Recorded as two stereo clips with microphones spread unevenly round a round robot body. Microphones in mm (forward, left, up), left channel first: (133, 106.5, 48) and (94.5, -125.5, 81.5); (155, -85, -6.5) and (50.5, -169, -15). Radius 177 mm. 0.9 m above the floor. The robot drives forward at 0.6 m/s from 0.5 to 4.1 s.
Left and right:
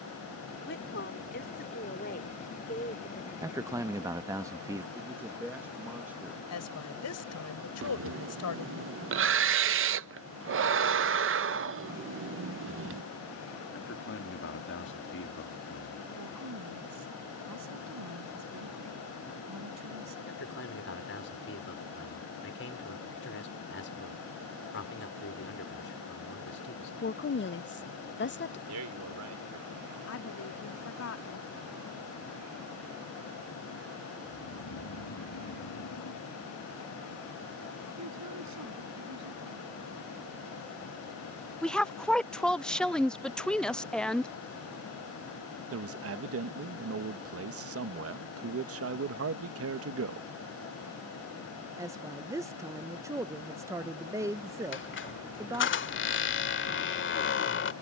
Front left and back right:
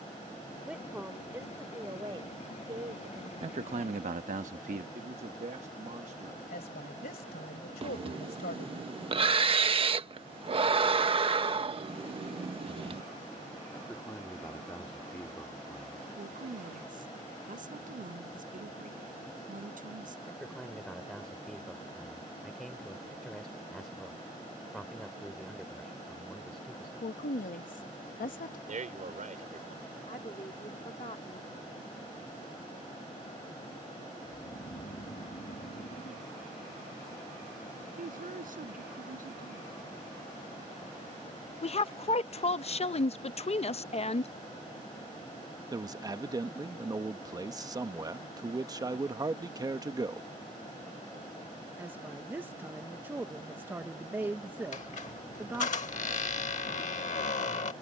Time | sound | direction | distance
0.7 | a woman speaking | 130° left | ?
3.4 | a man speaking | straight behind | ?
5.0 | a man speaking | 175° left | ?
6.5 | a woman speaking | 85° left | ?
7.8 | breathing | 120° right | ?
13.7 | a man speaking | 120° left | ?
16.2 | a woman speaking | 125° right | ?
20.3 | a man speaking | 125° left | ?
27.0 | a woman speaking | 50° left | ?
28.7 | a man speaking | 120° right | ?
30.1 | a woman speaking | 100° left | ?
34.2 | snoring | 95° left | ?
38.0 | a man speaking | 130° right | ?
41.6 | a woman speaking | straight ahead | ?
45.7 | a man speaking | 85° right | ?
51.8 | a woman speaking | straight behind | ?
54.7 | a squeak | 45° left | ?